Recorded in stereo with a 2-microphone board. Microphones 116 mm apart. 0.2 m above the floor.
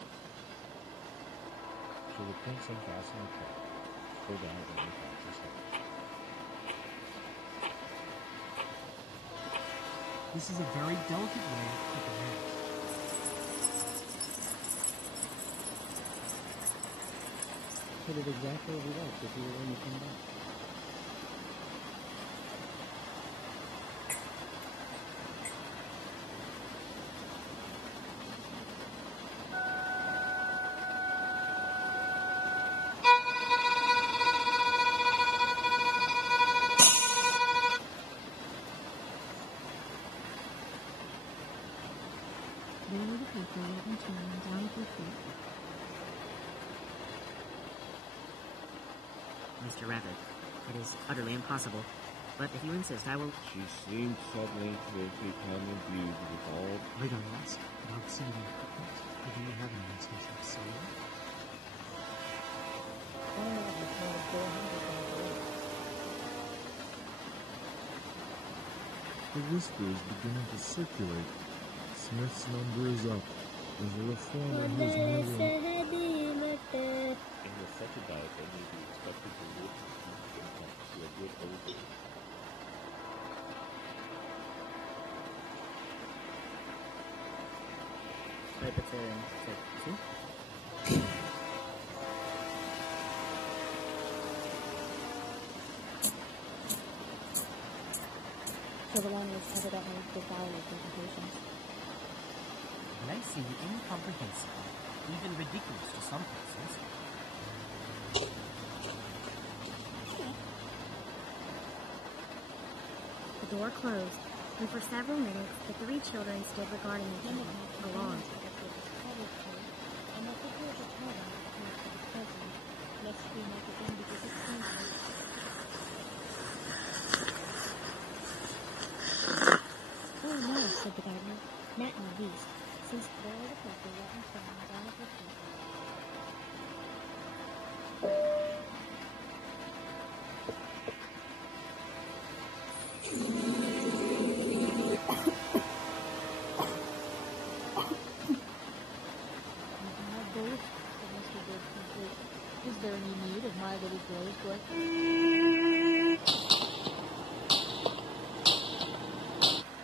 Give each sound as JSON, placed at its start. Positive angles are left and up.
{"t": 2.1, "sound": "a man speaking", "side_deg": -70}
{"t": 4.8, "sound": "ticking", "side_deg": -85}
{"t": 10.3, "sound": "a man speaking", "side_deg": -25}
{"t": 12.9, "sound": "keys jangling", "side_deg": 40}
{"t": 18.0, "sound": "a man speaking", "side_deg": 10}
{"t": 24.1, "sound": "cutlery clinking", "side_deg": 15}
{"t": 29.5, "sound": "a flute", "side_deg": -35}
{"t": 33.0, "sound": "a violin", "side_deg": -5}
{"t": 36.8, "sound": "breaking glass", "side_deg": 20}
{"t": 42.9, "sound": "a woman speaking", "side_deg": 40}
{"t": 49.6, "sound": "a man speaking", "side_deg": -15}
{"t": 53.4, "sound": "a man speaking", "side_deg": 75}
{"t": 57.0, "sound": "a man speaking", "side_deg": -25}
{"t": 63.4, "sound": "a woman speaking", "side_deg": -65}
{"t": 69.3, "sound": "a man speaking", "side_deg": -35}
{"t": 74.5, "sound": "singing", "side_deg": 60}
{"t": 77.4, "sound": "a man speaking", "side_deg": 65}
{"t": 81.7, "sound": "a cowbell", "side_deg": -70}
{"t": 88.6, "sound": "tearing paper", "side_deg": 20}
{"t": 90.8, "sound": "a camera shutter", "side_deg": 75}
{"t": 96.0, "sound": "a dropped coin", "side_deg": -20}
{"t": 98.9, "sound": "a woman speaking", "side_deg": -40}
{"t": 102.9, "sound": "a man speaking", "side_deg": -15}
{"t": 107.4, "sound": "footsteps", "side_deg": 55}
{"t": 110.0, "sound": "a cupboard door", "side_deg": 55}
{"t": 113.4, "sound": "a woman speaking", "side_deg": -15}
{"t": 117.2, "sound": "a woman speaking", "side_deg": -65}
{"t": 123.9, "sound": "breathing", "side_deg": -15}
{"t": 130.2, "sound": "a woman speaking", "side_deg": 75}
{"t": 133.2, "sound": "a woman speaking", "side_deg": 10}
{"t": 138.0, "sound": "a piano", "side_deg": 20}
{"t": 140.5, "sound": "tapping", "side_deg": -60}
{"t": 142.7, "sound": "a running tap", "side_deg": 55}
{"t": 145.1, "sound": "a cough", "side_deg": -20}
{"t": 149.8, "sound": "a woman speaking", "side_deg": 10}
{"t": 154.7, "sound": "a violin", "side_deg": -20}
{"t": 156.3, "sound": "a gunshot", "side_deg": -50}